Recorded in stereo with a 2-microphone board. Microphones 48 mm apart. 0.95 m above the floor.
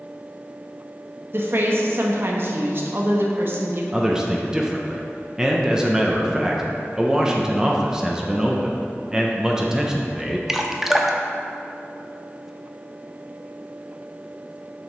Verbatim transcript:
The phrase is sometimes used, although the person giving Others think differently. And as a matter of fact, a Washington office has been opened and much attention paid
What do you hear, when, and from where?
1.3 s a woman speaking: 50° right (ahead or behind), 0.8 m
3.9 s a man speaking: 10° right (ahead or behind), 0.7 m
10.5 s dripping: 10° right (ahead or behind), 0.5 m